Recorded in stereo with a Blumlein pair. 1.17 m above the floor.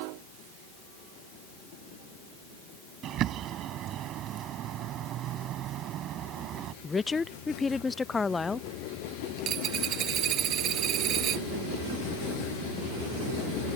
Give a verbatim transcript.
Richard? Repeated Mister Carlyle.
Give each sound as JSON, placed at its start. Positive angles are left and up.
{"t": 3.0, "sound": "a bird", "azimuth_deg": -35}
{"t": 6.8, "sound": "a woman speaking", "azimuth_deg": 10}
{"t": 9.4, "sound": "a dropped coin", "azimuth_deg": -35}